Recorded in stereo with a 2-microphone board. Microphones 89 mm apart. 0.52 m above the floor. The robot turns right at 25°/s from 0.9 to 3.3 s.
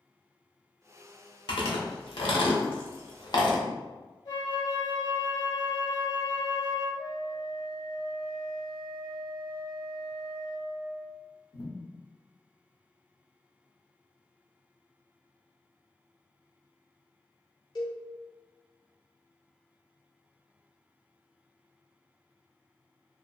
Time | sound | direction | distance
1.5 | chewing | 75° left (ahead or behind) | 0.7 m
4.2 | a flute | 65° left (ahead or behind) | 1.6 m
7.0 | a flute | 60° left (ahead or behind) | 0.7 m
11.5 | a thud | 55° left (ahead or behind) | 1.0 m
17.8 | a cowbell | 50° left (ahead or behind) | 0.7 m